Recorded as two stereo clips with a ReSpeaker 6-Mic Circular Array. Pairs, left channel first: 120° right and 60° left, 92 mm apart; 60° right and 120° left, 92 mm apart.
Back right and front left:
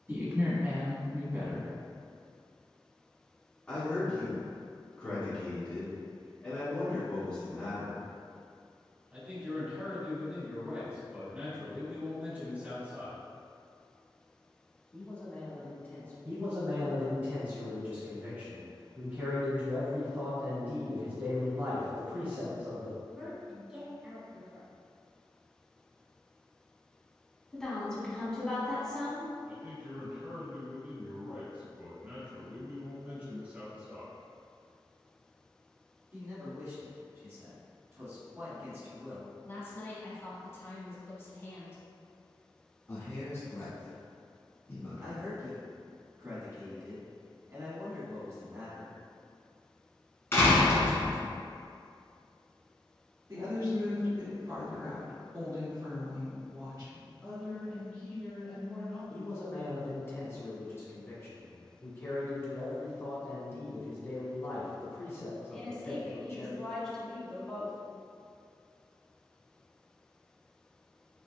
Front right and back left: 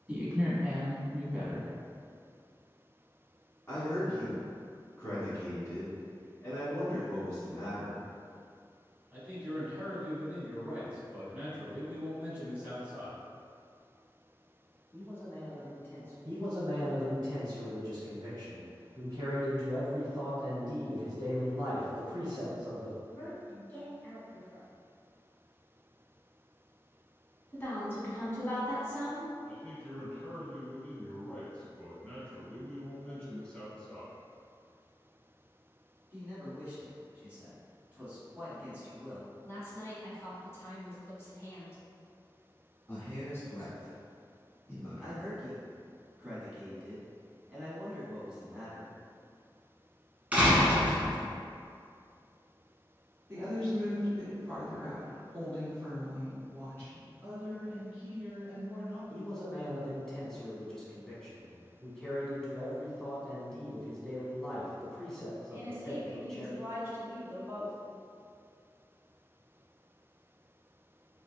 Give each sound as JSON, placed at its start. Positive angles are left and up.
{"t": 0.1, "sound": "a woman speaking", "azimuth_deg": 60, "distance_m": 1.1}
{"t": 3.7, "sound": "a man speaking", "azimuth_deg": -75, "distance_m": 1.6}
{"t": 9.1, "sound": "a man speaking", "azimuth_deg": 90, "distance_m": 1.3}
{"t": 14.9, "sound": "a man speaking", "azimuth_deg": -80, "distance_m": 1.1}
{"t": 16.2, "sound": "a man speaking", "azimuth_deg": 105, "distance_m": 1.4}
{"t": 23.1, "sound": "a woman speaking", "azimuth_deg": -15, "distance_m": 1.5}
{"t": 27.5, "sound": "a woman speaking", "azimuth_deg": -45, "distance_m": 1.3}
{"t": 29.5, "sound": "a man speaking", "azimuth_deg": 10, "distance_m": 1.6}
{"t": 36.1, "sound": "a man speaking", "azimuth_deg": 70, "distance_m": 1.7}
{"t": 39.5, "sound": "a woman speaking", "azimuth_deg": -90, "distance_m": 1.2}
{"t": 42.9, "sound": "a man speaking", "azimuth_deg": -95, "distance_m": 1.4}
{"t": 45.0, "sound": "a man speaking", "azimuth_deg": 45, "distance_m": 1.3}
{"t": 50.3, "sound": "a door slam", "azimuth_deg": -170, "distance_m": 1.2}
{"t": 53.3, "sound": "a woman speaking", "azimuth_deg": 70, "distance_m": 1.9}
{"t": 57.2, "sound": "a woman speaking", "azimuth_deg": -155, "distance_m": 1.6}
{"t": 59.1, "sound": "a man speaking", "azimuth_deg": -140, "distance_m": 1.1}
{"t": 65.5, "sound": "a woman speaking", "azimuth_deg": 165, "distance_m": 1.2}